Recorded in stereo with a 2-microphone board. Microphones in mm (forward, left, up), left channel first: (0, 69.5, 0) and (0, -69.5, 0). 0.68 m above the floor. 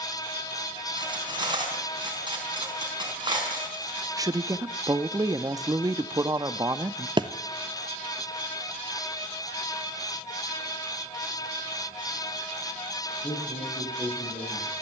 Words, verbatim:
Should we get up boldly and ask Lily to put on her bonnet?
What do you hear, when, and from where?
1.0 s cutlery clinking: 30° right (ahead or behind), 5 m
4.2 s a woman speaking: 25° right (ahead or behind), 0.7 m
7.2 s a thud: 30° right (ahead or behind), 1.1 m
13.2 s a man speaking: 45° left (ahead or behind), 8 m